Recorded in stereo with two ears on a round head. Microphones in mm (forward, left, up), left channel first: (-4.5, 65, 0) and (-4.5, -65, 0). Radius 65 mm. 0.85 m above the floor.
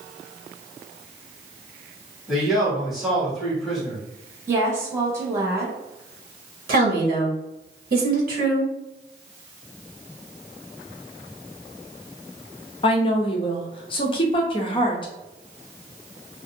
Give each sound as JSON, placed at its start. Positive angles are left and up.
{"t": 2.3, "sound": "a man speaking", "side_deg": 0, "distance_m": 1.8}
{"t": 4.5, "sound": "a woman speaking", "side_deg": -20, "distance_m": 1.1}
{"t": 6.7, "sound": "a woman speaking", "side_deg": -70, "distance_m": 1.5}
{"t": 12.8, "sound": "a woman speaking", "side_deg": 35, "distance_m": 0.6}